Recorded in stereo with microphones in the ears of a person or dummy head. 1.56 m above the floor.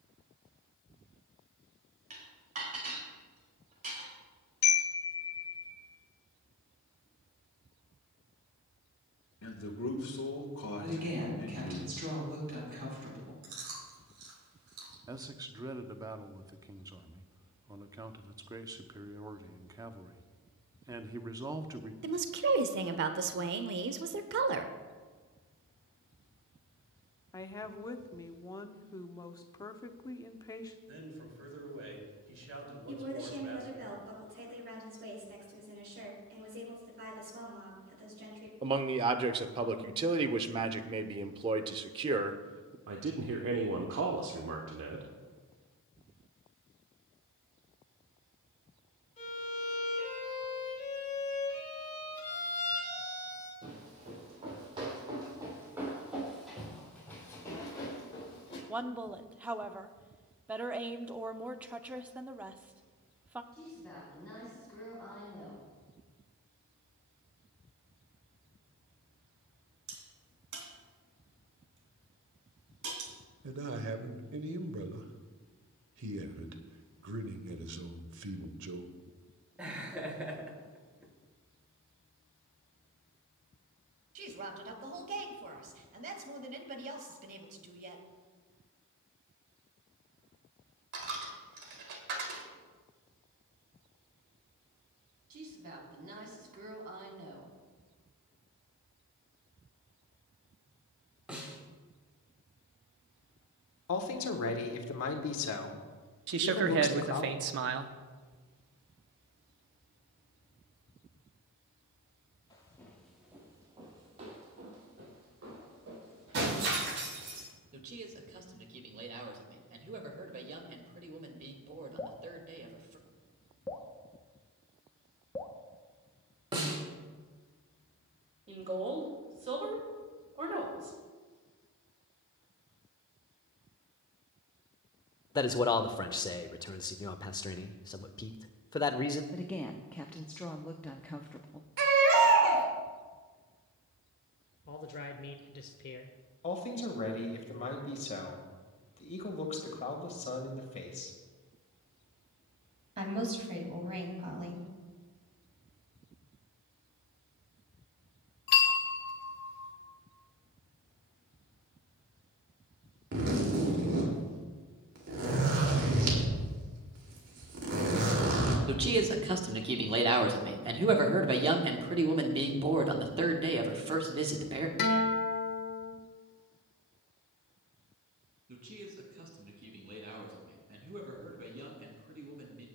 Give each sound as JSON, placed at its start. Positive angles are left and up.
{"t": 2.1, "sound": "dishes clattering", "side_deg": -40, "distance_m": 3.0}
{"t": 4.6, "sound": "a chime", "side_deg": 50, "distance_m": 4.0}
{"t": 9.4, "sound": "a man speaking", "side_deg": 80, "distance_m": 1.5}
{"t": 10.8, "sound": "a woman speaking", "side_deg": -50, "distance_m": 4.5}
{"t": 13.4, "sound": "chewing", "side_deg": -80, "distance_m": 5.5}
{"t": 15.1, "sound": "a man speaking", "side_deg": -15, "distance_m": 0.6}
{"t": 22.0, "sound": "a woman speaking", "side_deg": -55, "distance_m": 0.7}
{"t": 27.3, "sound": "a woman speaking", "side_deg": 20, "distance_m": 0.7}
{"t": 30.9, "sound": "a man speaking", "side_deg": -75, "distance_m": 3.0}
{"t": 32.9, "sound": "a woman speaking", "side_deg": -60, "distance_m": 5.5}
{"t": 38.6, "sound": "a man speaking", "side_deg": -30, "distance_m": 0.7}
{"t": 42.9, "sound": "a man speaking", "side_deg": -70, "distance_m": 1.0}
{"t": 49.2, "sound": "a violin", "side_deg": 30, "distance_m": 5.5}
{"t": 53.6, "sound": "footsteps", "side_deg": -45, "distance_m": 4.0}
{"t": 58.7, "sound": "a woman speaking", "side_deg": -10, "distance_m": 0.8}
{"t": 63.5, "sound": "a woman speaking", "side_deg": 5, "distance_m": 4.5}
{"t": 69.9, "sound": "a crack", "side_deg": -60, "distance_m": 2.5}
{"t": 73.4, "sound": "a man speaking", "side_deg": -60, "distance_m": 1.0}
{"t": 79.6, "sound": "laughter", "side_deg": -10, "distance_m": 3.5}
{"t": 84.2, "sound": "a woman speaking", "side_deg": -45, "distance_m": 2.0}
{"t": 90.9, "sound": "a dropped coin", "side_deg": -55, "distance_m": 1.9}
{"t": 95.3, "sound": "a woman speaking", "side_deg": -50, "distance_m": 3.5}
{"t": 101.3, "sound": "a snare drum", "side_deg": -10, "distance_m": 2.5}
{"t": 103.9, "sound": "a man speaking", "side_deg": 70, "distance_m": 1.2}
{"t": 106.3, "sound": "a man speaking", "side_deg": -60, "distance_m": 0.8}
{"t": 112.5, "sound": "footsteps", "side_deg": 20, "distance_m": 2.5}
{"t": 116.3, "sound": "breaking glass", "side_deg": -60, "distance_m": 5.5}
{"t": 117.7, "sound": "a man speaking", "side_deg": -45, "distance_m": 2.0}
{"t": 122.0, "sound": "dripping", "side_deg": 10, "distance_m": 0.7}
{"t": 126.5, "sound": "a snare drum", "side_deg": -25, "distance_m": 1.9}
{"t": 128.5, "sound": "a woman speaking", "side_deg": -30, "distance_m": 2.5}
{"t": 135.3, "sound": "a man speaking", "side_deg": 20, "distance_m": 0.6}
{"t": 139.3, "sound": "a woman speaking", "side_deg": 5, "distance_m": 0.6}
{"t": 141.8, "sound": "a baby crying", "side_deg": -65, "distance_m": 2.5}
{"t": 144.7, "sound": "a man speaking", "side_deg": 50, "distance_m": 0.7}
{"t": 146.4, "sound": "a man speaking", "side_deg": 35, "distance_m": 1.6}
{"t": 153.0, "sound": "a woman speaking", "side_deg": -35, "distance_m": 2.5}
{"t": 158.5, "sound": "a bell", "side_deg": 50, "distance_m": 1.1}
{"t": 163.1, "sound": "a zipper", "side_deg": -60, "distance_m": 2.0}
{"t": 168.7, "sound": "a man speaking", "side_deg": -25, "distance_m": 1.1}
{"t": 174.8, "sound": "a guitar", "side_deg": 50, "distance_m": 1.4}
{"t": 178.5, "sound": "a man speaking", "side_deg": -45, "distance_m": 2.5}